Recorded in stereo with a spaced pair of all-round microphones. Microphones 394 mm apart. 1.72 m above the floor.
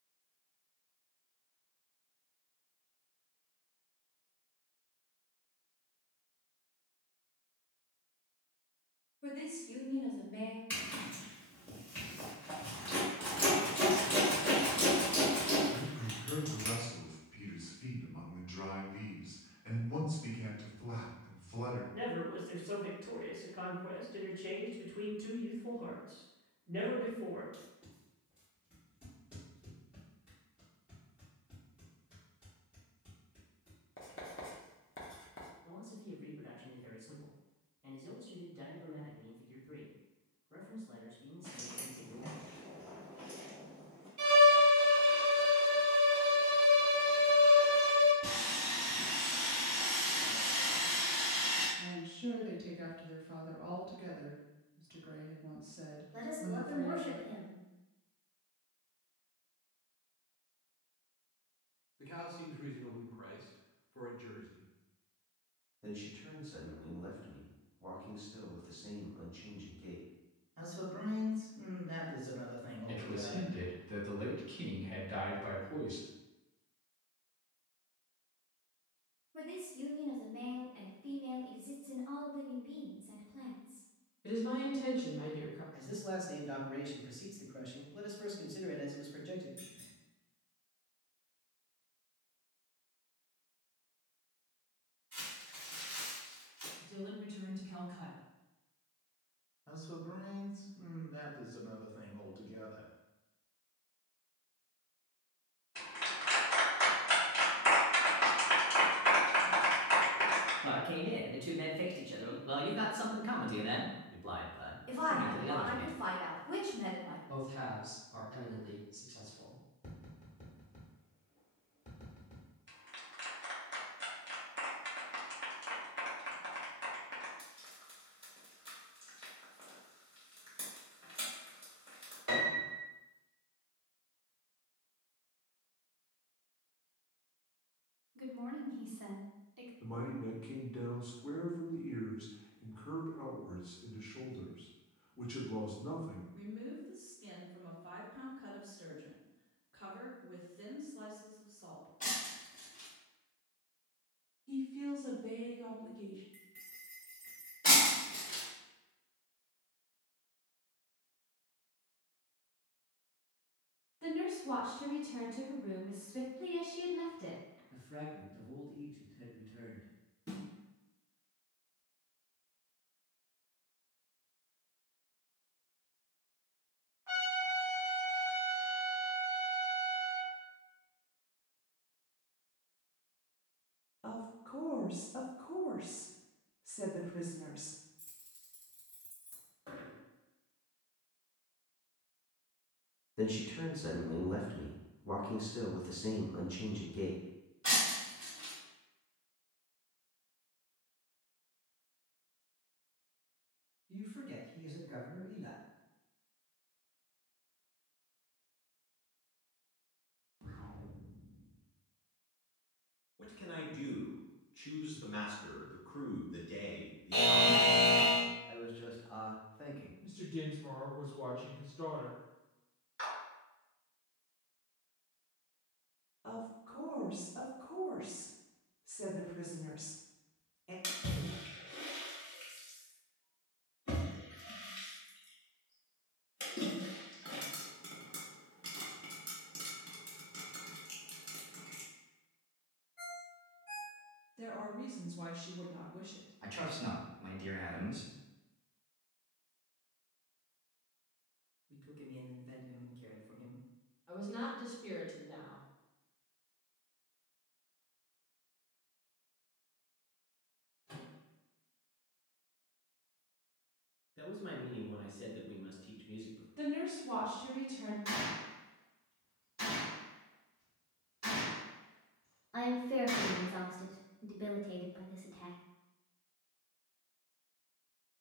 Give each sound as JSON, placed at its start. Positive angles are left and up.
{"t": 9.2, "sound": "a woman speaking", "side_deg": 25, "distance_m": 0.9}
{"t": 10.7, "sound": "a zipper", "side_deg": 5, "distance_m": 0.9}
{"t": 15.7, "sound": "a man speaking", "side_deg": 20, "distance_m": 1.6}
{"t": 21.9, "sound": "a man speaking", "side_deg": -25, "distance_m": 1.1}
{"t": 27.5, "sound": "tape being pulled", "side_deg": -5, "distance_m": 1.4}
{"t": 34.0, "sound": "writing", "side_deg": 30, "distance_m": 0.6}
{"t": 35.6, "sound": "a man speaking", "side_deg": -5, "distance_m": 1.5}
{"t": 41.4, "sound": "footsteps", "side_deg": -15, "distance_m": 1.8}
{"t": 44.2, "sound": "a violin", "side_deg": -45, "distance_m": 0.6}
{"t": 48.2, "sound": "sawing", "side_deg": -40, "distance_m": 1.6}
{"t": 51.8, "sound": "a woman speaking", "side_deg": -25, "distance_m": 0.8}
{"t": 56.1, "sound": "a woman speaking", "side_deg": 20, "distance_m": 1.6}
{"t": 62.0, "sound": "a man speaking", "side_deg": 35, "distance_m": 0.7}
{"t": 65.8, "sound": "a man speaking", "side_deg": -15, "distance_m": 1.8}
{"t": 70.6, "sound": "a man speaking", "side_deg": -55, "distance_m": 1.0}
{"t": 72.9, "sound": "a man speaking", "side_deg": -15, "distance_m": 1.9}
{"t": 79.3, "sound": "a woman speaking", "side_deg": -20, "distance_m": 1.1}
{"t": 84.2, "sound": "a woman speaking", "side_deg": 25, "distance_m": 1.1}
{"t": 85.7, "sound": "a man speaking", "side_deg": 0, "distance_m": 0.8}
{"t": 89.6, "sound": "a clunk", "side_deg": -20, "distance_m": 1.3}
{"t": 95.1, "sound": "crumpling", "side_deg": -55, "distance_m": 1.2}
{"t": 96.8, "sound": "a woman speaking", "side_deg": -40, "distance_m": 1.1}
{"t": 99.7, "sound": "a man speaking", "side_deg": 5, "distance_m": 0.9}
{"t": 105.8, "sound": "a clap", "side_deg": 30, "distance_m": 1.7}
{"t": 110.6, "sound": "a man speaking", "side_deg": -55, "distance_m": 0.6}
{"t": 112.5, "sound": "a man speaking", "side_deg": -35, "distance_m": 0.7}
{"t": 114.9, "sound": "a woman speaking", "side_deg": -10, "distance_m": 1.3}
{"t": 117.3, "sound": "a man speaking", "side_deg": -40, "distance_m": 1.0}
{"t": 119.8, "sound": "tapping", "side_deg": 20, "distance_m": 0.7}
{"t": 122.7, "sound": "a clap", "side_deg": -30, "distance_m": 0.7}
{"t": 127.4, "sound": "frying", "side_deg": -15, "distance_m": 1.0}
{"t": 132.3, "sound": "a piano", "side_deg": -60, "distance_m": 0.8}
{"t": 138.2, "sound": "a woman speaking", "side_deg": -60, "distance_m": 0.7}
{"t": 139.8, "sound": "a man speaking", "side_deg": 15, "distance_m": 0.7}
{"t": 146.3, "sound": "a woman speaking", "side_deg": -30, "distance_m": 0.9}
{"t": 152.0, "sound": "breaking glass", "side_deg": 20, "distance_m": 0.9}
{"t": 154.5, "sound": "a woman speaking", "side_deg": 10, "distance_m": 1.1}
{"t": 156.3, "sound": "cutlery clinking", "side_deg": -45, "distance_m": 1.4}
{"t": 157.6, "sound": "breaking glass", "side_deg": 20, "distance_m": 1.0}
{"t": 164.0, "sound": "a woman speaking", "side_deg": 40, "distance_m": 1.2}
{"t": 167.7, "sound": "a man speaking", "side_deg": 40, "distance_m": 1.2}
{"t": 170.3, "sound": "a snare drum", "side_deg": -25, "distance_m": 1.7}
{"t": 177.1, "sound": "a trumpet", "side_deg": -5, "distance_m": 1.1}
{"t": 184.0, "sound": "a woman speaking", "side_deg": 20, "distance_m": 0.6}
{"t": 188.0, "sound": "keys jangling", "side_deg": -25, "distance_m": 1.1}
{"t": 189.7, "sound": "a dropped coin", "side_deg": -10, "distance_m": 1.7}
{"t": 193.2, "sound": "a man speaking", "side_deg": 50, "distance_m": 0.9}
{"t": 197.6, "sound": "breaking glass", "side_deg": -30, "distance_m": 1.5}
{"t": 203.9, "sound": "a man speaking", "side_deg": -20, "distance_m": 2.0}
{"t": 210.4, "sound": "an explosion", "side_deg": -75, "distance_m": 0.7}
{"t": 213.2, "sound": "a man speaking", "side_deg": 30, "distance_m": 1.1}
{"t": 217.1, "sound": "a buzzer", "side_deg": 25, "distance_m": 1.0}
{"t": 218.5, "sound": "a man speaking", "side_deg": 5, "distance_m": 0.6}
{"t": 220.0, "sound": "a woman speaking", "side_deg": 45, "distance_m": 1.2}
{"t": 223.0, "sound": "a clap", "side_deg": 30, "distance_m": 1.4}
{"t": 226.2, "sound": "a woman speaking", "side_deg": 15, "distance_m": 1.2}
{"t": 230.8, "sound": "a splash", "side_deg": 50, "distance_m": 0.7}
{"t": 237.2, "sound": "a pop", "side_deg": -35, "distance_m": 0.5}
{"t": 240.8, "sound": "a crack", "side_deg": 45, "distance_m": 0.6}
{"t": 243.0, "sound": "a ringtone", "side_deg": 25, "distance_m": 0.9}
{"t": 244.4, "sound": "a woman speaking", "side_deg": -15, "distance_m": 0.6}
{"t": 246.4, "sound": "a man speaking", "side_deg": -75, "distance_m": 0.8}
{"t": 251.7, "sound": "a man speaking", "side_deg": -40, "distance_m": 0.9}
{"t": 254.1, "sound": "a woman speaking", "side_deg": 0, "distance_m": 1.3}
{"t": 260.9, "sound": "a microwave", "side_deg": -10, "distance_m": 1.6}
{"t": 264.2, "sound": "a man speaking", "side_deg": 35, "distance_m": 0.9}
{"t": 266.6, "sound": "a woman speaking", "side_deg": -60, "distance_m": 1.0}
{"t": 268.1, "sound": "a gunshot", "side_deg": -45, "distance_m": 1.1}
{"t": 272.5, "sound": "a woman speaking", "side_deg": 10, "distance_m": 1.0}